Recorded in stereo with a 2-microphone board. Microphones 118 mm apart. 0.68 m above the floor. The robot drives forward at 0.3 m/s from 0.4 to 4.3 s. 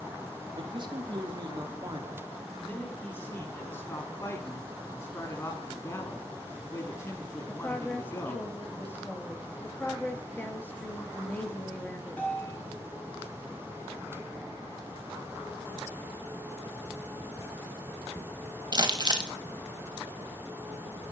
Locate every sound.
0.5 s a man speaking: 50° right (ahead or behind), 1.1 m; by 2.2 s 40° right (ahead or behind), 1.3 m
2.6 s a man speaking: 25° left (ahead or behind), 1.7 m; by 8.4 s 35° left (ahead or behind), 1.3 m
7.4 s a woman speaking: 15° left (ahead or behind), 0.9 m
12.2 s a bell: 15° left (ahead or behind), 3 m
18.7 s crumpling: 40° right (ahead or behind), 0.8 m